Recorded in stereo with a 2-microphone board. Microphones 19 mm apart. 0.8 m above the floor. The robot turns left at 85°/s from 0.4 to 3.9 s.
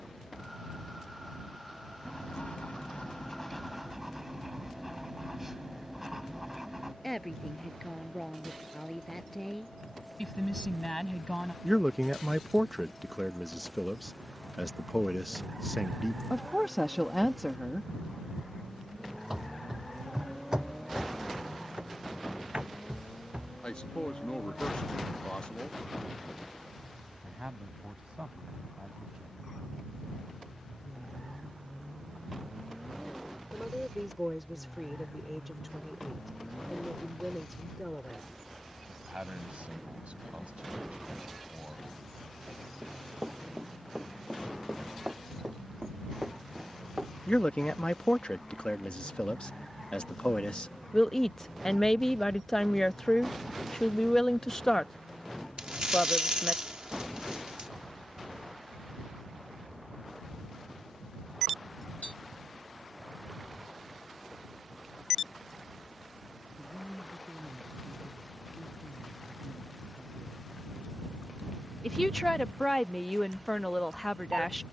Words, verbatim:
Everything had gone wrong with Polly that day. If the missing man had gone... You're looking at my portrait, declared Missus Phillips, as the poetess sank deep. Of course I shall answer her. I suppose no rehearsal is possible. I have therefore to suffer as the mother of these boys was freed at the age of twenty-eight and lived in Wilmington, Delaware. The pattern is simple as constant or You're looking at my portrait, declared Missus Phillips, as the poetess. We'll eat, and maybe by the time we are through, she'll be willing to start. Father met. If you try to bribe me, you infernal little haberdash,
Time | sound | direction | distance
2.0 | writing | 140° left | ?
7.0 | a woman speaking | 10° left (ahead or behind) | ?
10.2 | a woman speaking | 40° left (ahead or behind) | ?
11.6 | a man speaking | 15° right (ahead or behind) | ?
16.3 | a woman speaking | 5° left (ahead or behind) | ?
19.3 | running footsteps | 20° right (ahead or behind) | ?
23.6 | a man speaking | 50° left (ahead or behind) | ?
27.2 | a man speaking | 50° right (ahead or behind) | ?
33.5 | a woman speaking | 5° right (ahead or behind) | ?
38.9 | a man speaking | 65° right (ahead or behind) | ?
42.8 | running footsteps | 45° right (ahead or behind) | ?
47.3 | a man speaking | 55° left (ahead or behind) | ?
50.9 | a woman speaking | 25° left (ahead or behind) | ?
55.6 | a rattle | 45° right (ahead or behind) | ?
62.0 | tapping | 75° left (ahead or behind) | ?
66.6 | a man speaking | 35° left (ahead or behind) | ?
71.8 | a woman speaking | 35° left (ahead or behind) | ?